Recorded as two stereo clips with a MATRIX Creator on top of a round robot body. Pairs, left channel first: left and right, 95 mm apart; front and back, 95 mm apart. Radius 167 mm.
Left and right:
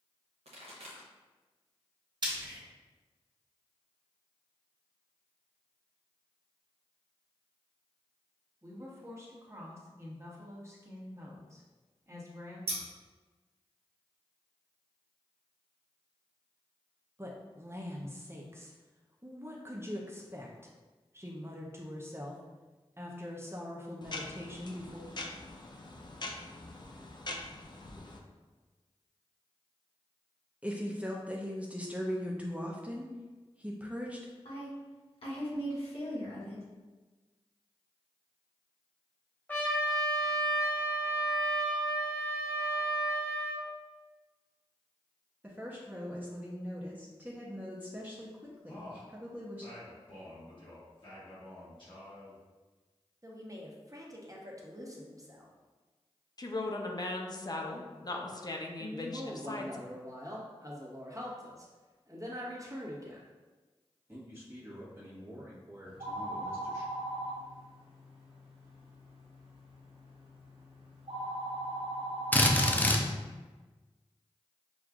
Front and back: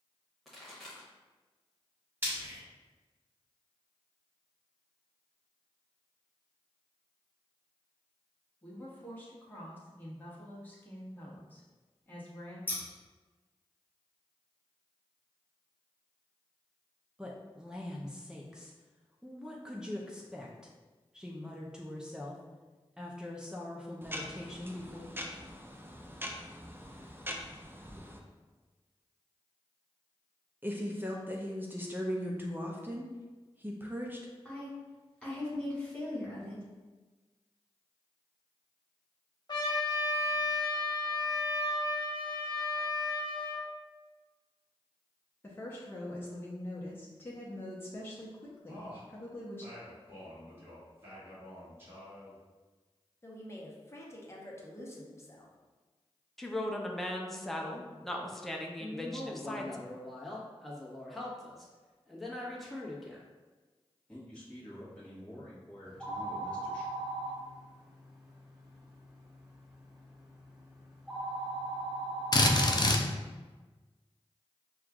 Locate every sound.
0.5 s a pop: 90° right, 0.7 m
2.2 s frying: 115° right, 1.6 m
8.6 s a woman speaking: 55° right, 1.4 m
12.7 s scissors: 70° right, 0.8 m
17.2 s a woman speaking: 105° right, 0.7 m
24.0 s ticking: 115° left, 0.6 m
30.6 s a woman speaking: 145° right, 0.6 m
34.5 s a woman speaking: 80° left, 2.0 m
39.5 s a trumpet: 25° left, 1.2 m
45.4 s a woman speaking: 35° right, 0.9 m
48.7 s a man speaking: 115° left, 1.8 m
53.2 s a woman speaking: 50° right, 1.0 m
56.4 s a woman speaking: 85° left, 0.7 m
58.8 s a man speaking: 85° right, 1.2 m
64.1 s a man speaking: 70° right, 1.3 m
65.8 s a phone ringing: 95° right, 1.6 m
72.3 s a drill: 20° left, 0.7 m